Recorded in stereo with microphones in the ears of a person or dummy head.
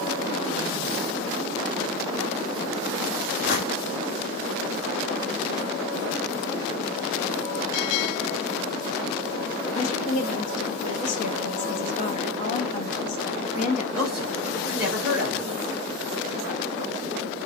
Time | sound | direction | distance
3.4 | a whoosh | 70° left (ahead or behind) | 1.3 m
9.8 | a woman speaking | 50° left (ahead or behind) | 0.9 m
13.9 | a man speaking | 10° right (ahead or behind) | 2 m